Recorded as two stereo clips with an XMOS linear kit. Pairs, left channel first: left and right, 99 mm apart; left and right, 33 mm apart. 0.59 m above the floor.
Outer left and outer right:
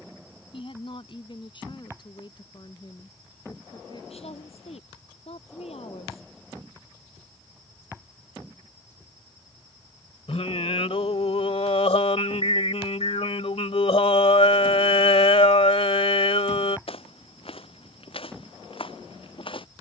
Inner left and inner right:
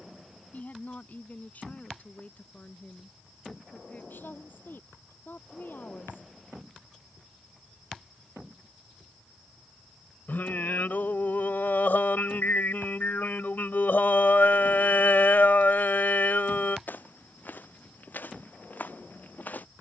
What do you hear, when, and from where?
0.5 s a woman speaking: 60° left (ahead or behind); by 4.0 s 45° left (ahead or behind)
4.1 s a woman speaking: 85° left
10.3 s singing: 80° left
16.9 s footsteps: 70° left (ahead or behind); by 19.7 s 60° left (ahead or behind)